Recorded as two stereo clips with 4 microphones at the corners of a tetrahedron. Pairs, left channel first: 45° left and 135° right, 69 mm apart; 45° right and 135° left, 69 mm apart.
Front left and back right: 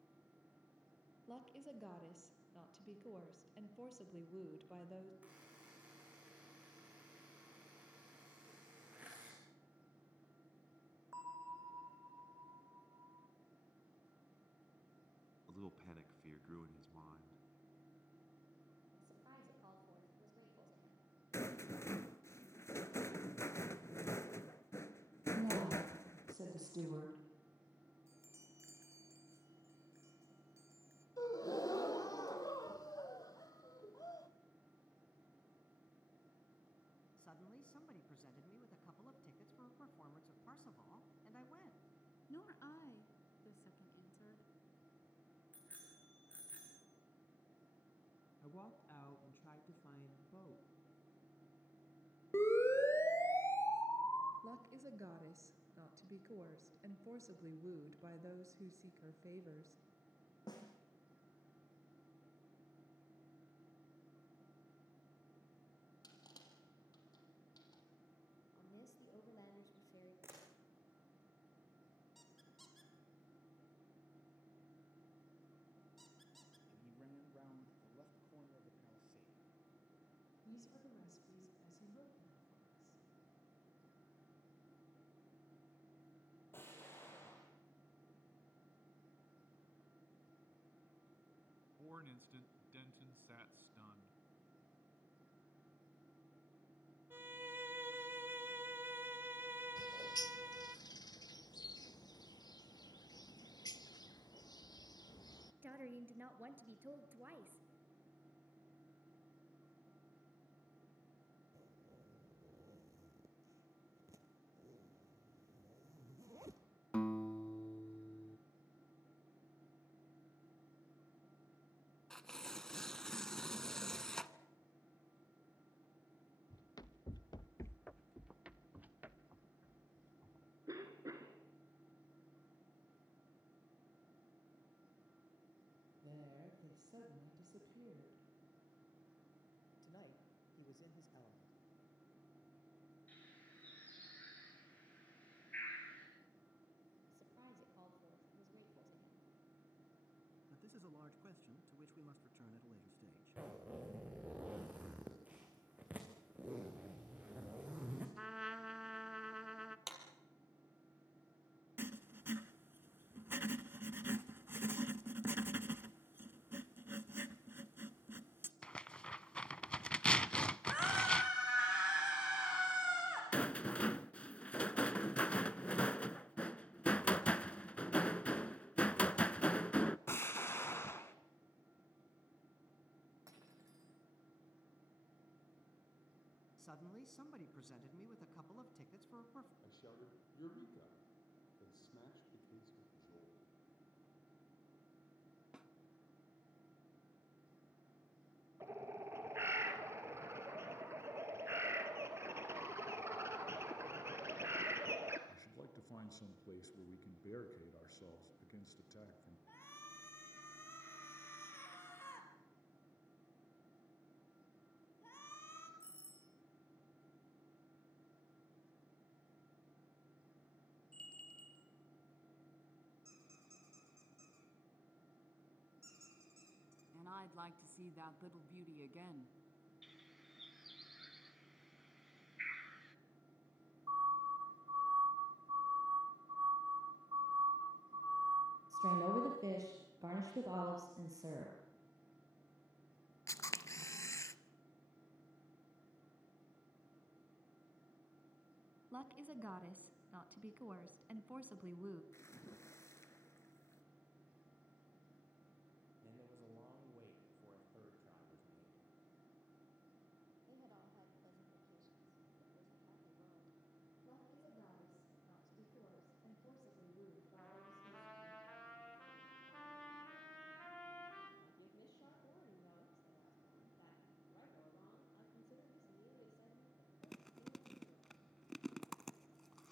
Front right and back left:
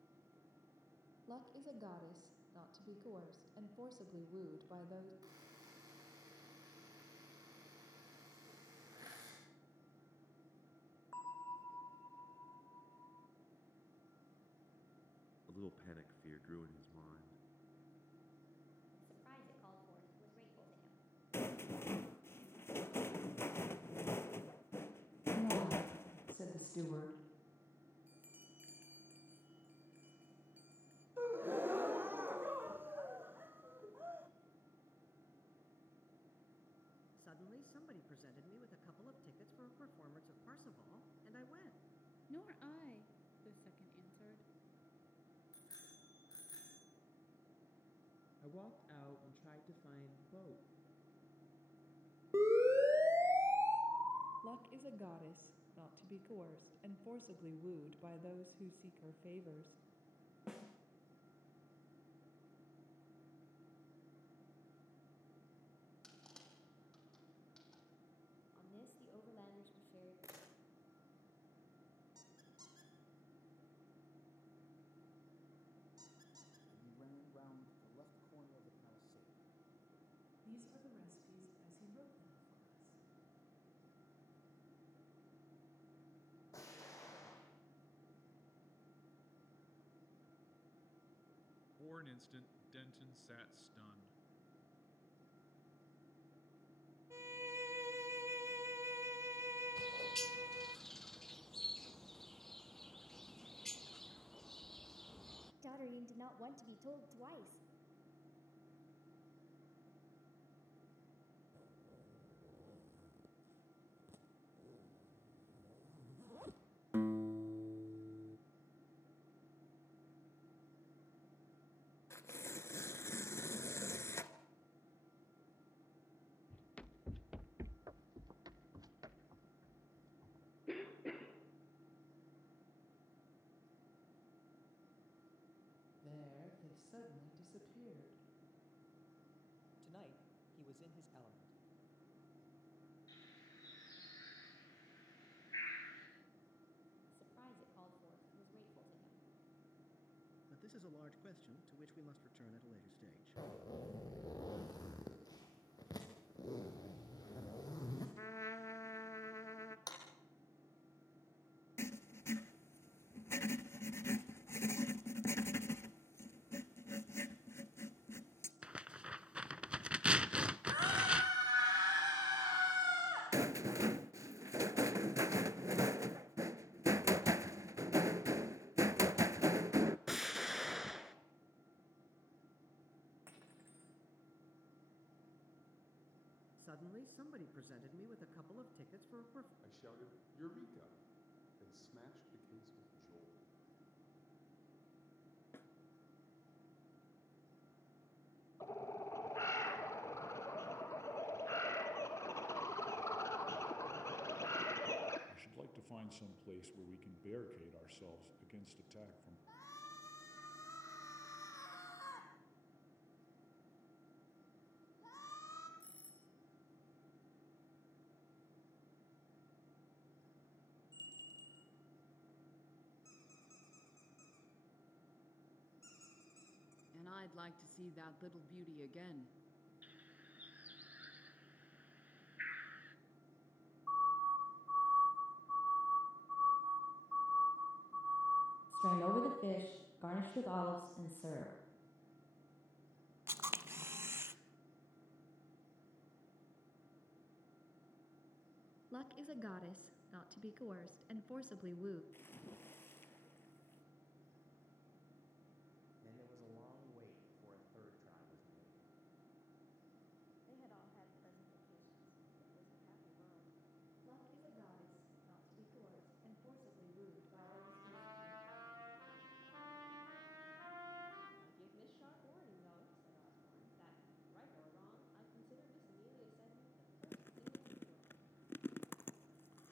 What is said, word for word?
Luck is a goddess, not to be coerced and forcibly wooed by those. A little panic fear grew in his mind. The surprise it called forth was grateful to him. "Now," said the steward. Suddenly, somebody presented me with a couple of tickets for a performance of Parsifal, and I went. "Nor I," the second answered. I walked out and tried to find the boat. Luck is a goddess, not to be coerced and forcibly wooed by those who seek her favors. On this, the overlanders were ferried. Round the left corner of the palisade. These are the recipes as he wrote them for us. For an instant, Denton sat stunned. Dotterine did not want to be told twice. There, they suddenly disappeared. Tonight, he was in his element. The surprise it called forth was grateful to him. But this is a large question to which we must return at a later stage. Suddenly, somebody presented me with a couple of tickets for a perf- I shouted, "Eureka!" and smashed the case with Joel. I should like to find some place where we can barricade ourselves against attack from... And I'd like to see that little beauty again. Strain over the fish, garnish with olives, and serve. Luck is a goddess, not to be coerced and forcibly wooed. Then there was a long wait before a third try was made. They had all had pleasant vacations. It was a happy world. Luck is a goddess, not to be coerced and forcibly wooed by those who I gave this sharp warning note, said Osborne. That, right or wrong, I consider this Amelia Sedgwick the first thing in the world.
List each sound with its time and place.
1.3 s a woman speaking: 140° left, 4 m
5.2 s a buzzer: 155° left, 9 m
11.1 s a bell: 90° right, 3 m
15.5 s a man speaking: 60° right, 1.1 m
19.0 s a woman speaking: 120° right, 8.5 m
21.3 s a rattle: straight ahead, 1.0 m
25.3 s a woman speaking: 110° right, 6.5 m
28.1 s a chime: 170° right, 3 m
31.2 s a gasp: 75° left, 1.6 m
37.2 s a man speaking: 5° right, 1.3 m
42.3 s a woman speaking: 15° left, 2 m
45.5 s a bicycle bell: 20° right, 8.5 m
48.4 s a woman speaking: 10° left, 1.4 m
52.3 s a siren: 95° left, 4 m; by 54.3 s 90° left, 3 m
54.4 s a woman speaking: 165° right, 2.5 m
60.5 s a snare drum: 55° left, 6 m
66.0 s crushing: 35° left, 4 m
68.5 s a woman speaking: 15° left, 4.5 m
70.2 s a camera shutter: 175° left, 8.5 m
72.2 s a squeak: 135° left, 4 m
76.7 s a man speaking: 60° right, 3 m
80.5 s a woman speaking: 80° left, 9 m
86.5 s an explosion: 10° right, 6.5 m
91.8 s a man speaking: 135° right, 1.1 m
97.1 s a violin: 170° left, 0.5 m
99.8 s a bird: 40° left, 0.9 m
105.6 s a woman speaking: 165° left, 2.5 m
111.5 s a zipper: 170° right, 1.4 m
116.9 s a guitar: 110° left, 0.5 m
122.1 s tearing paper: 35° right, 1.0 m
126.5 s running footsteps: 20° left, 1.3 m; by 130.4 s 170° left, 3 m
130.7 s a cough: 135° right, 2.5 m
136.0 s a woman speaking: 140° right, 5 m
139.8 s a man speaking: 40° left, 3 m
143.1 s a bird: 20° right, 7 m
147.1 s a woman speaking: 105° right, 4 m
150.5 s a man speaking: 115° right, 1.3 m
153.4 s a zipper: 65° right, 4.5 m
158.2 s a trumpet: 55° right, 1.2 m
159.9 s a clap: 50° right, 5 m
161.8 s writing: 85° right, 0.7 m
168.6 s tearing paper: 95° left, 0.5 m
170.7 s a scream: 150° left, 9.5 m
173.3 s a rattle: 115° left, 0.5 m
180.1 s an explosion: 55° left, 1.5 m
183.3 s cutlery clinking: 170° right, 4 m
186.6 s a man speaking: 125° left, 1.3 m
189.6 s a man speaking: 45° left, 5.5 m
195.5 s a snare drum: 65° right, 1.0 m
198.6 s a bird: 85° right, 2 m
205.3 s a man speaking: 45° left, 3 m
209.5 s a shout: 10° right, 3.5 m
215.8 s a doorbell: 105° right, 2.5 m
220.9 s a bell: 30° right, 2.5 m
223.1 s a squeak: 90° right, 5.5 m
226.9 s a woman speaking: 105° right, 1.3 m
229.8 s a bird: 145° left, 1.3 m
233.9 s a siren: 135° right, 8.5 m
238.7 s a woman speaking: 105° right, 4.5 m
243.3 s a camera shutter: 85° left, 0.7 m
248.9 s a woman speaking: 175° right, 1.8 m
252.1 s a splash: 5° left, 1.7 m
256.0 s a man speaking: 175° left, 6 m
260.5 s a woman speaking: 105° right, 5.5 m
264.1 s a woman speaking: 80° left, 8 m
267.4 s a trumpet: 125° left, 9 m
271.4 s a woman speaking: 35° left, 4 m
277.0 s chewing: 35° right, 0.7 m